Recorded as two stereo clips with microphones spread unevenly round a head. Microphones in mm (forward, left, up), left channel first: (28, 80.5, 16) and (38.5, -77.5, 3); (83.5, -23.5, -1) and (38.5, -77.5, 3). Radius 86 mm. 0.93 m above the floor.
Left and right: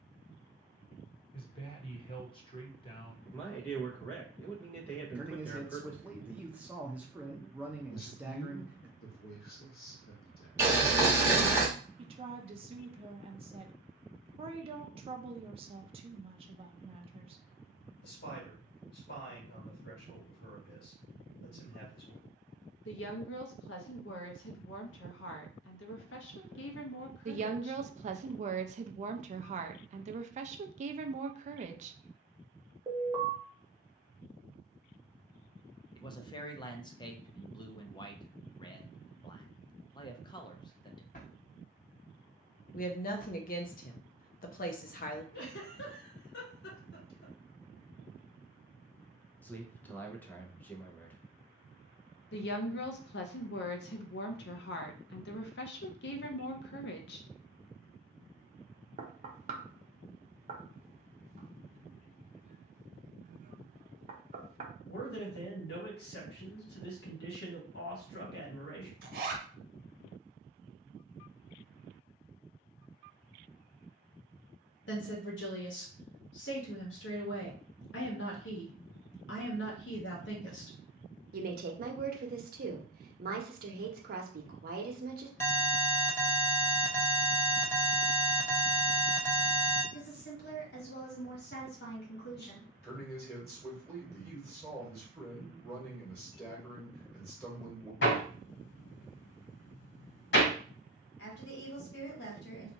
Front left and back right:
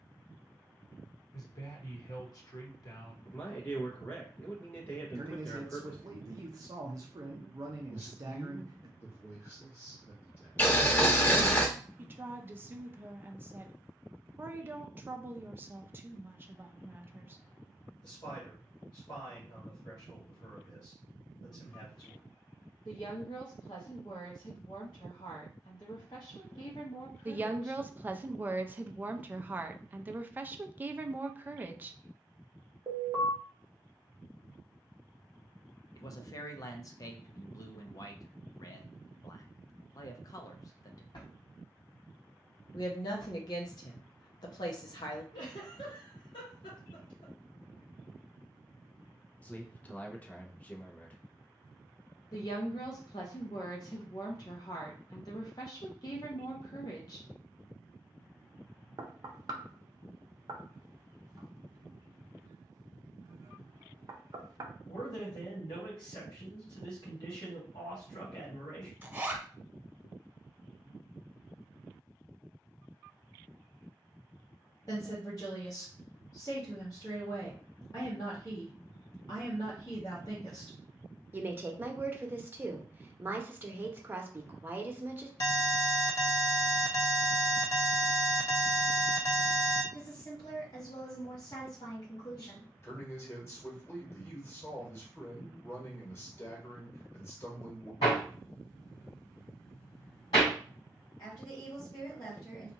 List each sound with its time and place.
1.3 s a man speaking: 35° left, 1.0 m
3.2 s a man speaking: 15° left, 0.8 m
5.2 s a man speaking: 160° right, 0.5 m
7.9 s a man speaking: 105° left, 1.2 m
10.6 s boiling: 10° right, 1.1 m
12.0 s a woman speaking: 85° right, 0.6 m
18.0 s a man speaking: 90° left, 1.6 m
22.9 s a woman speaking: 100° left, 0.8 m
27.2 s a woman speaking: 70° right, 0.5 m
32.9 s an alarm: 135° right, 1.0 m
36.0 s a man speaking: 30° left, 0.7 m
41.1 s a drawer: 55° left, 0.9 m
42.7 s a woman speaking: 65° left, 0.7 m
45.3 s a giggle: 80° left, 1.1 m
49.4 s a man speaking: 15° left, 0.7 m
52.3 s a woman speaking: 95° left, 0.6 m
59.0 s knocking: 115° right, 0.7 m
64.8 s a man speaking: 90° left, 1.7 m
69.0 s a zipper: 75° right, 1.3 m
74.9 s a woman speaking: 110° left, 1.2 m
81.3 s a woman speaking: 70° right, 1.0 m
85.4 s an alarm: 15° left, 0.9 m
89.9 s a woman speaking: 90° left, 1.8 m
92.8 s a man speaking: 5° left, 1.5 m
98.0 s hammering: 90° left, 1.7 m
101.2 s a woman speaking: 100° left, 1.6 m